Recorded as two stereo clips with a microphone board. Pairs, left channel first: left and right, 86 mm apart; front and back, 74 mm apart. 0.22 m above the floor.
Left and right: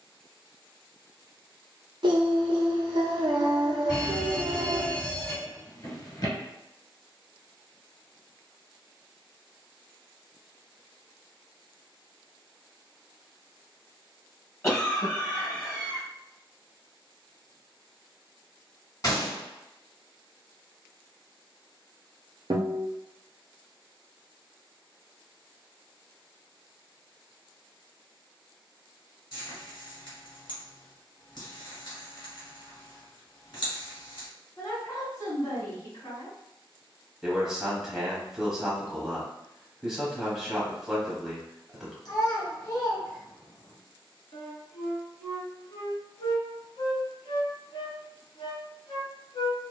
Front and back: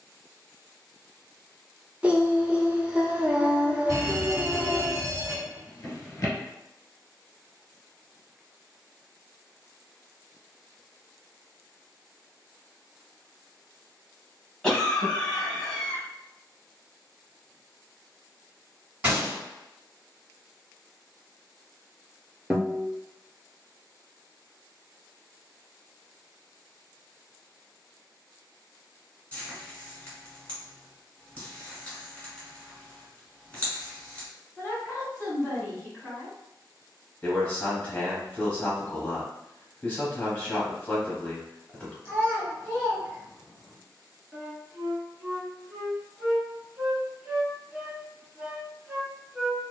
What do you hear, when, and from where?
2.0 s singing: 110° right, 0.5 m
3.9 s a fire alarm: 130° left, 1.9 m
5.5 s a drawer: 45° left, 1.5 m
14.6 s a cough: 75° left, 1.1 m
19.0 s a gunshot: 115° left, 1.9 m
22.5 s a guitar: 100° right, 0.6 m
29.3 s frying: 65° left, 1.5 m
34.6 s a woman speaking: 60° left, 1.8 m
37.2 s a man speaking: 15° right, 1.1 m
42.0 s a child speaking: 50° left, 1.7 m
44.3 s a flute: 100° left, 1.0 m